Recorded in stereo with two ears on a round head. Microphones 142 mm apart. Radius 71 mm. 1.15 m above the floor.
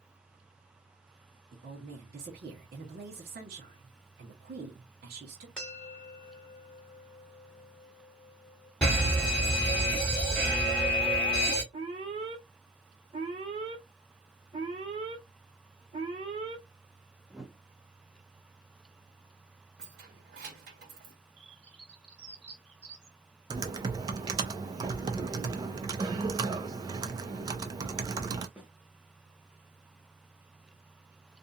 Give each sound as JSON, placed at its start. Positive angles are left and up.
{"t": 1.5, "sound": "a woman speaking", "side_deg": -60, "distance_m": 1.0}
{"t": 5.6, "sound": "a bell", "side_deg": 5, "distance_m": 1.1}
{"t": 8.8, "sound": "a fire alarm", "side_deg": 5, "distance_m": 1.2}
{"t": 11.7, "sound": "an alarm", "side_deg": -40, "distance_m": 1.0}
{"t": 17.3, "sound": "a whoosh", "side_deg": 0, "distance_m": 0.5}
{"t": 19.8, "sound": "keys jangling", "side_deg": -65, "distance_m": 1.2}
{"t": 21.4, "sound": "a bird", "side_deg": -40, "distance_m": 1.3}
{"t": 23.5, "sound": "typing on a keyboard", "side_deg": -25, "distance_m": 0.5}
{"t": 28.6, "sound": "a snare drum", "side_deg": -5, "distance_m": 0.8}